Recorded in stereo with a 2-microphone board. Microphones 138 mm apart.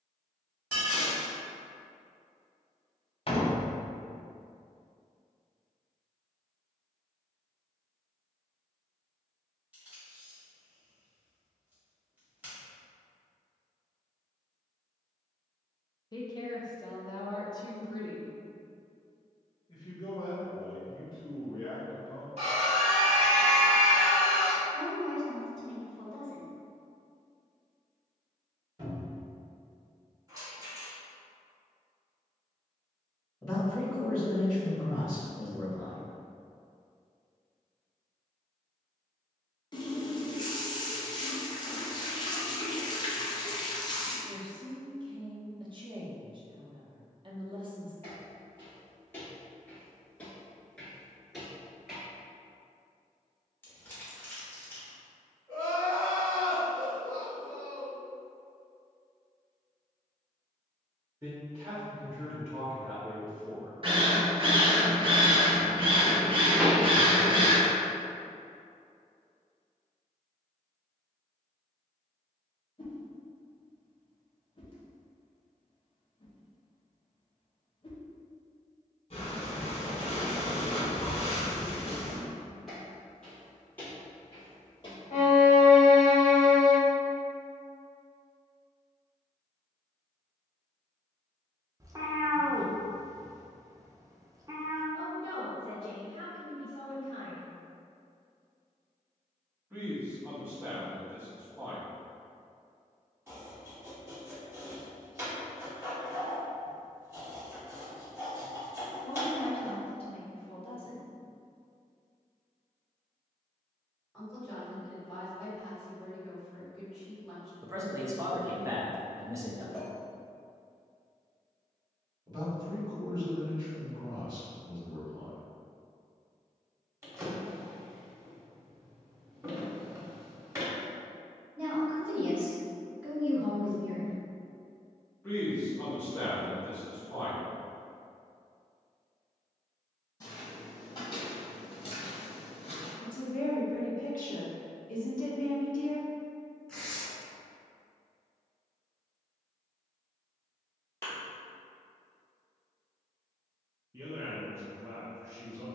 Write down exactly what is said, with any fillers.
Take care, Stella, thou art too pretty. If you go anyway, you two will react upon it. One word enough to make a full dozen. About three quarters of an inch from crust, was the reply. There soon came a change, however, and the lessons... That Catherine had heard him talking that way before. Oh no, said Jane. How can you be so unkind? Please understand that this is final. One word enough to make a full dozen. Uncle John had been advised by Patsy where to go for a good cheap lunch. But presently his father came back, with a missing note. About three quarters of an inch from crust, was the reply. Now, Uncle Phineas, go you home with Muriel. Please understand that this is final. It's a very pretty picture, isn't it, Mammy dear? The other animals are glad, for she was on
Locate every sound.
0.7 s dishes clattering: 10° left (ahead or behind), 1.9 m
3.3 s a door slam: 45° left (ahead or behind), 0.5 m
9.7 s tape being pulled: 10° right (ahead or behind), 1.7 m
16.1 s a woman speaking: 30° left (ahead or behind), 0.6 m
19.7 s a man speaking: 30° left (ahead or behind), 1.3 m
22.4 s a scream: 50° right (ahead or behind), 1.9 m
24.7 s a woman speaking: 5° left (ahead or behind), 2.0 m
28.8 s a cupboard door: 35° right (ahead or behind), 1.6 m
30.3 s a rattle: 25° right (ahead or behind), 1.7 m
33.4 s a man speaking: 10° left (ahead or behind), 1.6 m
39.7 s a running tap: 30° left (ahead or behind), 0.6 m
44.3 s a woman speaking: 35° right (ahead or behind), 0.6 m
48.0 s footsteps: 20° left (ahead or behind), 1.7 m; by 52.1 s 5° right (ahead or behind), 1.3 m
53.6 s crumpling: 15° left (ahead or behind), 1.0 m
55.5 s crying: 10° left (ahead or behind), 1.7 m
61.2 s a man speaking: 15° right (ahead or behind), 0.9 m
63.8 s a drill: 40° right (ahead or behind), 0.7 m
66.6 s a pop: 5° right (ahead or behind), 0.7 m
72.8 s a whoosh: 40° left (ahead or behind), 0.8 m
79.1 s breathing: 50° left (ahead or behind), 1.4 m
82.7 s footsteps: centre (ahead or behind), 1.8 m; by 85.0 s 35° left (ahead or behind), 1.4 m
85.1 s a violin: 60° left (ahead or behind), 1.3 m
91.8 s a cat meowing: 25° right (ahead or behind), 0.5 m
94.9 s a woman speaking: 35° left (ahead or behind), 1.0 m
99.7 s a man speaking: 15° right (ahead or behind), 1.6 m
103.3 s chopping: 20° right (ahead or behind), 1.7 m
109.0 s a woman speaking: 45° left (ahead or behind), 0.8 m
114.1 s a woman speaking: centre (ahead or behind), 2.0 m
117.6 s a man speaking: 25° right (ahead or behind), 0.7 m
119.7 s a clink: 5° left (ahead or behind), 1.2 m
122.3 s a man speaking: 30° right (ahead or behind), 1.9 m
127.0 s a drawer: 20° right (ahead or behind), 1.0 m
131.6 s a woman speaking: 10° right (ahead or behind), 1.9 m
135.2 s a man speaking: 15° left (ahead or behind), 1.3 m
140.2 s footsteps: 20° left (ahead or behind), 1.7 m; by 142.9 s 50° left (ahead or behind), 1.6 m
143.0 s a woman speaking: 75° left (ahead or behind), 0.8 m
146.7 s tearing paper: 5° left (ahead or behind), 1.1 m
151.0 s a thud: 20° left (ahead or behind), 1.3 m
153.9 s a man speaking: 20° right (ahead or behind), 0.7 m